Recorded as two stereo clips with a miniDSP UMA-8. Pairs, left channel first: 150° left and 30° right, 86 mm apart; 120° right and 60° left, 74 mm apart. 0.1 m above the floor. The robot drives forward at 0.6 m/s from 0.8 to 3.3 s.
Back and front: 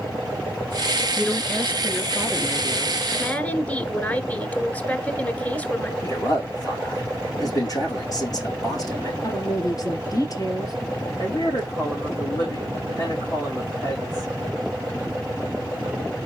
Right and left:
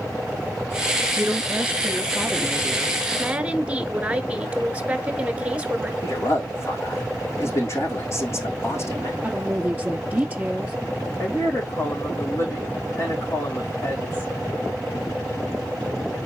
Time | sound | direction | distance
1.2 | a woman speaking | 90° left | 1.6 m
3.2 | a woman speaking | 95° left | 1.2 m
6.0 | a man speaking | 170° right | 4.5 m
9.2 | a woman speaking | 125° left | 2 m
11.2 | a woman speaking | 170° right | 4.5 m